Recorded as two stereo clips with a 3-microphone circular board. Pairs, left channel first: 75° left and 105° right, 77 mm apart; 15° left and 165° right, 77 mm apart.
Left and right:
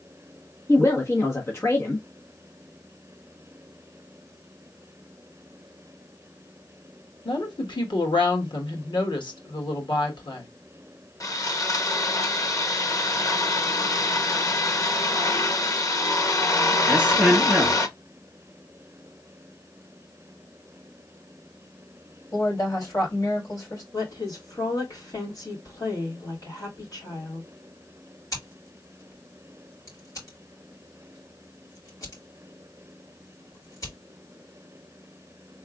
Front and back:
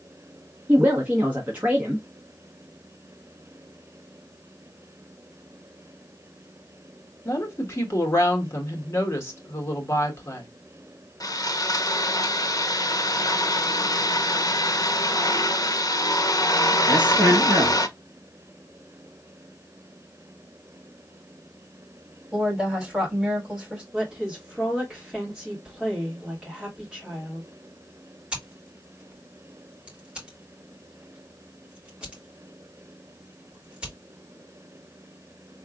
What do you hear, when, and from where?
0.7 s a woman speaking: 125° left, 1.2 m
7.2 s a woman speaking: 70° left, 2 m
11.2 s sawing: 40° left, 0.9 m
16.9 s a man speaking: straight behind, 1.5 m
22.3 s a woman speaking: 115° left, 3.5 m
23.9 s a woman speaking: 115° left, 3 m
28.3 s scissors: 115° left, 3.5 m